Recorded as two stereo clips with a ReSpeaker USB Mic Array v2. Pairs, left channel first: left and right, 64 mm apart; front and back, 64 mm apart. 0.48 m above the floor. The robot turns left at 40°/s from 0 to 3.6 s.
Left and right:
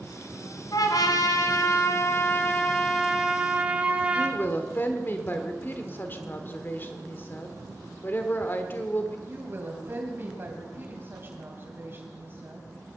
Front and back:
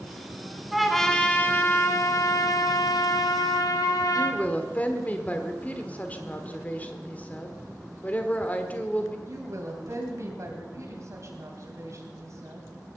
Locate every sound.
0.7 s a trumpet: 95° left, 1.7 m; by 4.4 s 20° right, 1.7 m
4.1 s a woman speaking: 55° left, 1.3 m
9.3 s a woman speaking: 140° right, 3.5 m